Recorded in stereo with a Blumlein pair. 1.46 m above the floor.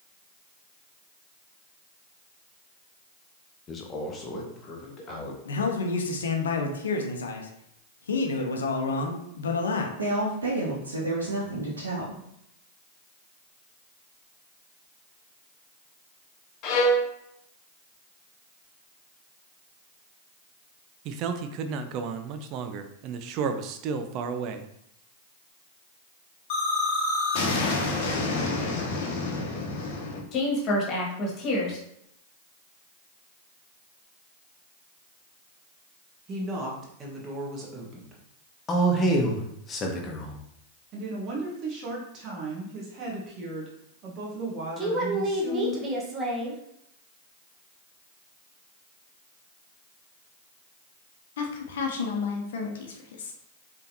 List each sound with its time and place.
3.7 s a man speaking: 20° left, 0.7 m
5.5 s a man speaking: 65° left, 0.8 m
10.0 s a woman speaking: 70° right, 1.5 m
16.6 s a violin: 35° left, 1.0 m
21.1 s a man speaking: 40° right, 0.6 m
26.5 s an explosion: 50° left, 1.1 m
30.3 s a woman speaking: 30° left, 1.8 m
36.3 s a woman speaking: 25° right, 1.5 m
38.7 s a man speaking: 20° left, 1.2 m
40.9 s a woman speaking: 35° right, 1.3 m
44.8 s a woman speaking: 20° right, 1.5 m
51.4 s a woman speaking: 60° left, 0.9 m